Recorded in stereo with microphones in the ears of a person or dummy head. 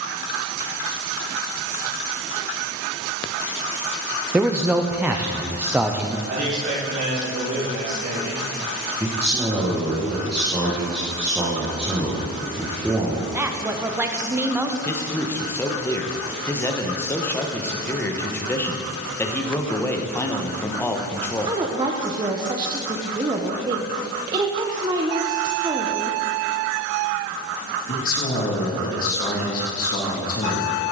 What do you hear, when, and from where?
4.3 s a man speaking: 10° right (ahead or behind), 0.6 m
6.3 s a man speaking: 85° right, 5 m
9.0 s a man speaking: 5° right (ahead or behind), 2.0 m
13.3 s a woman speaking: 10° right (ahead or behind), 0.9 m
14.8 s a man speaking: 15° left (ahead or behind), 1.3 m
21.5 s a woman speaking: 25° right (ahead or behind), 1.0 m
27.9 s a man speaking: 45° left (ahead or behind), 2.5 m